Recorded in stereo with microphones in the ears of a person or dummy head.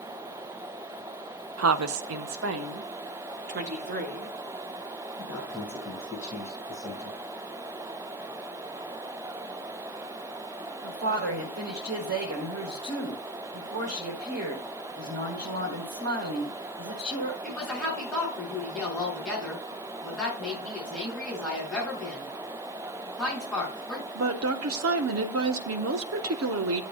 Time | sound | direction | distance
1.6 | a woman speaking | 75° right (ahead or behind) | 0.7 m
5.2 | a man speaking | 5° left (ahead or behind) | 7 m
10.8 | a woman speaking | 70° right (ahead or behind) | 4.5 m
17.4 | a woman speaking | 5° left (ahead or behind) | 7.5 m
24.1 | a woman speaking | 65° right (ahead or behind) | 1.1 m